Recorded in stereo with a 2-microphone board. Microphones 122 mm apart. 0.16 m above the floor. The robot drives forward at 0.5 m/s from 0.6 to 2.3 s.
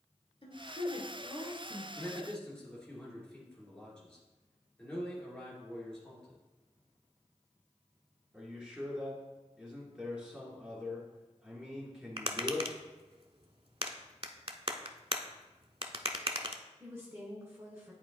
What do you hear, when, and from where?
0.4 s a woman speaking: 50° left (ahead or behind), 1.8 m; by 1.9 s 55° left (ahead or behind), 1.7 m
2.0 s a man speaking: 5° left (ahead or behind), 2.5 m
8.3 s a man speaking: 5° right (ahead or behind), 2.5 m
12.2 s tapping: 45° right (ahead or behind), 0.6 m
16.8 s a woman speaking: 20° right (ahead or behind), 1.3 m